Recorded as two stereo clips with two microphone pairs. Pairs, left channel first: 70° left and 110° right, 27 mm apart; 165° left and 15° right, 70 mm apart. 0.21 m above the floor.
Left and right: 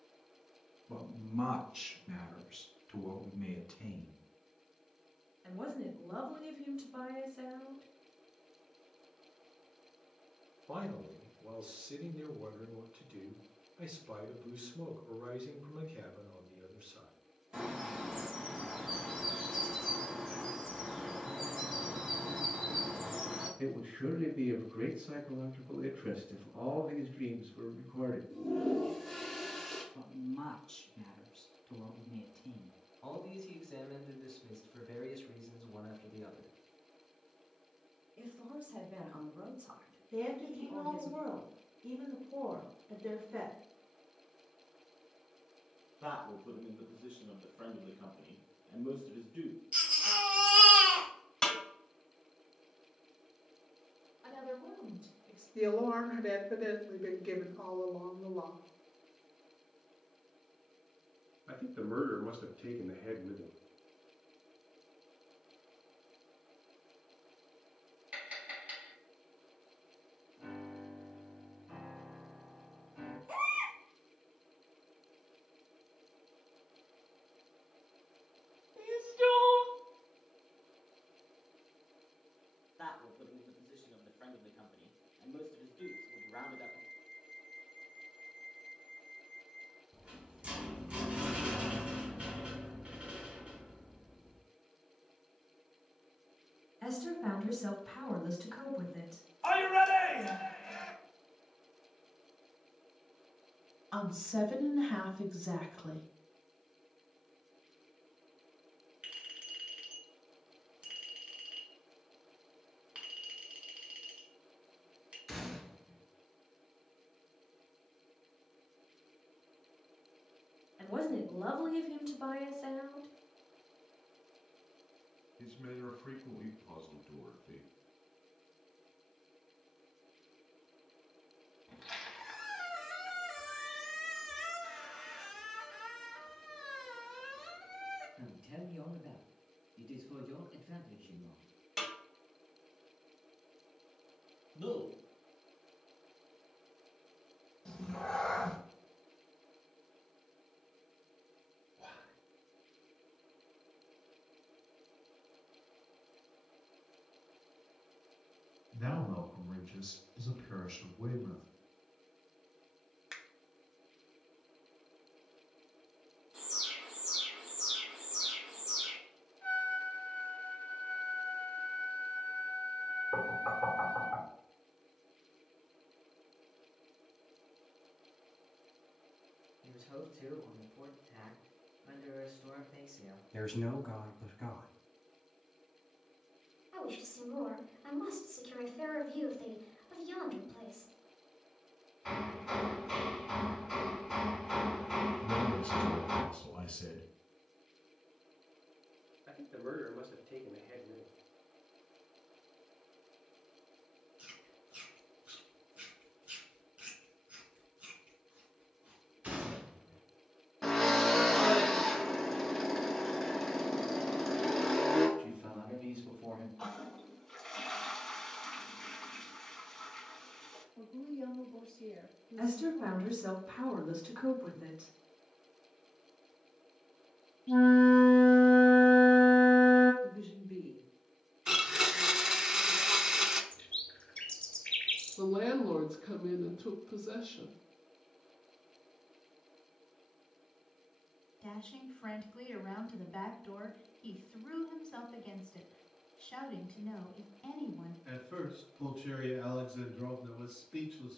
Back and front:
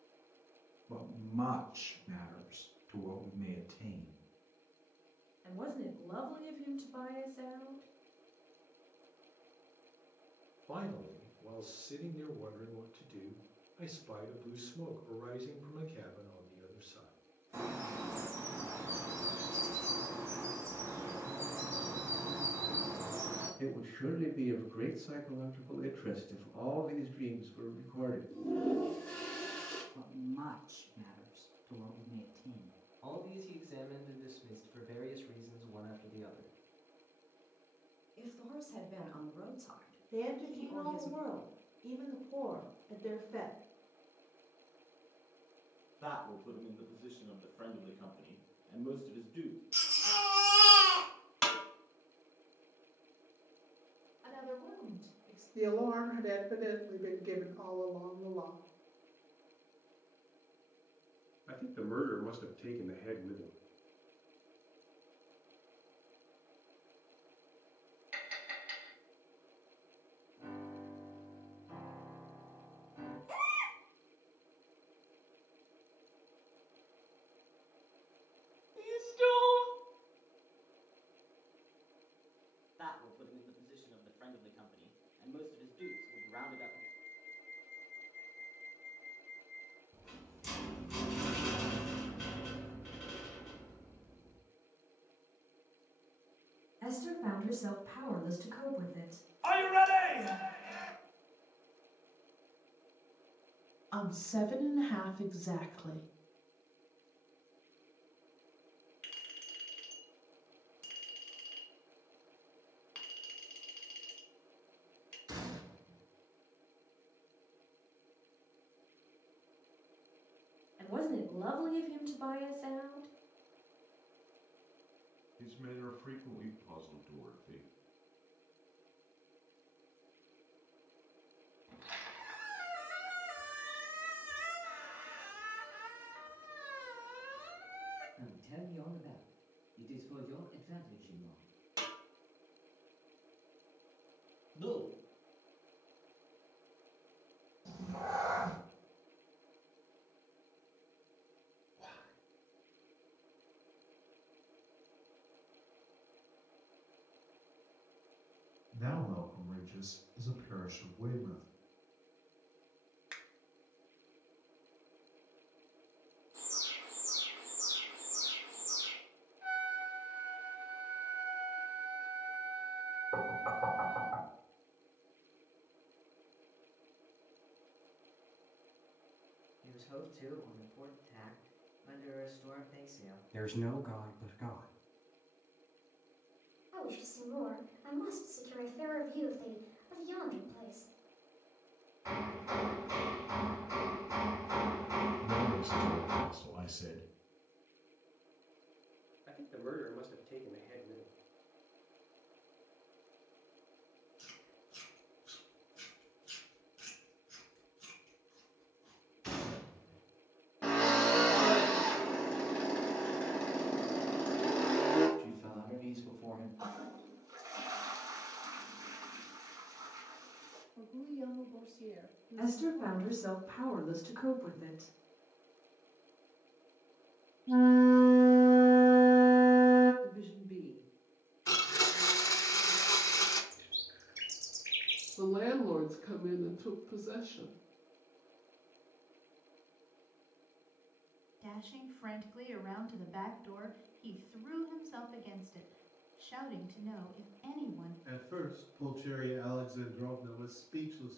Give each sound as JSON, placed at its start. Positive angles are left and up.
{"t": 0.9, "sound": "a man speaking", "azimuth_deg": -50, "distance_m": 1.9}
{"t": 5.4, "sound": "a woman speaking", "azimuth_deg": -75, "distance_m": 2.0}
{"t": 10.7, "sound": "a man speaking", "azimuth_deg": -85, "distance_m": 1.6}
{"t": 17.5, "sound": "a bird", "azimuth_deg": -55, "distance_m": 1.9}
{"t": 23.6, "sound": "a man speaking", "azimuth_deg": -120, "distance_m": 2.5}
{"t": 28.3, "sound": "a toilet flushing", "azimuth_deg": 160, "distance_m": 1.6}
{"t": 29.9, "sound": "a man speaking", "azimuth_deg": -5, "distance_m": 2.0}
{"t": 33.0, "sound": "a man speaking", "azimuth_deg": 10, "distance_m": 1.5}
{"t": 38.2, "sound": "a woman speaking", "azimuth_deg": -110, "distance_m": 1.6}
{"t": 40.1, "sound": "a woman speaking", "azimuth_deg": -90, "distance_m": 2.0}
{"t": 46.0, "sound": "a man speaking", "azimuth_deg": -120, "distance_m": 2.5}
{"t": 49.7, "sound": "a baby crying", "azimuth_deg": -70, "distance_m": 2.5}
{"t": 51.4, "sound": "a snare drum", "azimuth_deg": 85, "distance_m": 1.6}
{"t": 54.2, "sound": "a woman speaking", "azimuth_deg": -75, "distance_m": 3.0}
{"t": 55.5, "sound": "a woman speaking", "azimuth_deg": -25, "distance_m": 1.9}
{"t": 61.5, "sound": "a man speaking", "azimuth_deg": -120, "distance_m": 2.5}
{"t": 68.1, "sound": "tapping", "azimuth_deg": -90, "distance_m": 2.5}
{"t": 70.4, "sound": "a piano", "azimuth_deg": -55, "distance_m": 1.9}
{"t": 73.3, "sound": "a baby crying", "azimuth_deg": -95, "distance_m": 1.8}
{"t": 78.8, "sound": "crying", "azimuth_deg": -100, "distance_m": 0.7}
{"t": 82.8, "sound": "a man speaking", "azimuth_deg": 30, "distance_m": 1.0}
{"t": 85.8, "sound": "a flute", "azimuth_deg": -100, "distance_m": 2.5}
{"t": 89.9, "sound": "a rattle", "azimuth_deg": -115, "distance_m": 1.8}
{"t": 96.8, "sound": "a woman speaking", "azimuth_deg": -15, "distance_m": 1.8}
{"t": 99.4, "sound": "a shout", "azimuth_deg": 85, "distance_m": 0.9}
{"t": 103.9, "sound": "a woman speaking", "azimuth_deg": -145, "distance_m": 1.3}
{"t": 109.0, "sound": "a clink", "azimuth_deg": -130, "distance_m": 1.3}
{"t": 115.3, "sound": "a gunshot", "azimuth_deg": -25, "distance_m": 1.0}
{"t": 120.8, "sound": "a woman speaking", "azimuth_deg": -65, "distance_m": 1.7}
{"t": 125.4, "sound": "a man speaking", "azimuth_deg": 50, "distance_m": 1.6}
{"t": 131.7, "sound": "a squeak", "azimuth_deg": -30, "distance_m": 0.9}
{"t": 138.2, "sound": "a man speaking", "azimuth_deg": -65, "distance_m": 2.5}
{"t": 141.8, "sound": "a snare drum", "azimuth_deg": -30, "distance_m": 1.9}
{"t": 144.6, "sound": "a man speaking", "azimuth_deg": -140, "distance_m": 1.6}
{"t": 147.7, "sound": "a cat meowing", "azimuth_deg": -5, "distance_m": 1.4}
{"t": 151.8, "sound": "whispering", "azimuth_deg": -125, "distance_m": 1.0}
{"t": 158.7, "sound": "a man speaking", "azimuth_deg": -35, "distance_m": 2.5}
{"t": 163.1, "sound": "a finger snap", "azimuth_deg": -80, "distance_m": 0.8}
{"t": 166.3, "sound": "an alarm", "azimuth_deg": -50, "distance_m": 1.5}
{"t": 169.4, "sound": "a trumpet", "azimuth_deg": 55, "distance_m": 0.6}
{"t": 173.1, "sound": "knocking", "azimuth_deg": -25, "distance_m": 2.0}
{"t": 179.6, "sound": "a man speaking", "azimuth_deg": -125, "distance_m": 1.7}
{"t": 183.3, "sound": "a man speaking", "azimuth_deg": 145, "distance_m": 1.2}
{"t": 186.7, "sound": "a woman speaking", "azimuth_deg": -30, "distance_m": 2.5}
{"t": 192.1, "sound": "hammering", "azimuth_deg": -20, "distance_m": 1.7}
{"t": 195.2, "sound": "a man speaking", "azimuth_deg": 60, "distance_m": 1.3}
{"t": 199.3, "sound": "a man speaking", "azimuth_deg": -105, "distance_m": 2.0}
{"t": 204.2, "sound": "chewing", "azimuth_deg": -120, "distance_m": 3.0}
{"t": 209.2, "sound": "a gunshot", "azimuth_deg": -120, "distance_m": 2.5}
{"t": 210.6, "sound": "a drill", "azimuth_deg": 145, "distance_m": 1.7}
{"t": 215.2, "sound": "a man speaking", "azimuth_deg": -105, "distance_m": 2.5}
{"t": 216.6, "sound": "a toilet flushing", "azimuth_deg": 0, "distance_m": 0.6}
{"t": 220.8, "sound": "a woman speaking", "azimuth_deg": 55, "distance_m": 1.5}
{"t": 222.4, "sound": "a woman speaking", "azimuth_deg": -75, "distance_m": 2.0}
{"t": 227.5, "sound": "a flute", "azimuth_deg": 30, "distance_m": 1.0}
{"t": 230.0, "sound": "a woman speaking", "azimuth_deg": 20, "distance_m": 1.2}
{"t": 231.5, "sound": "a blender", "azimuth_deg": -175, "distance_m": 0.5}
{"t": 233.5, "sound": "a bird", "azimuth_deg": 25, "distance_m": 0.9}
{"t": 235.2, "sound": "a woman speaking", "azimuth_deg": -45, "distance_m": 1.7}
{"t": 241.4, "sound": "a woman speaking", "azimuth_deg": 50, "distance_m": 1.4}
{"t": 248.1, "sound": "a man speaking", "azimuth_deg": -50, "distance_m": 1.9}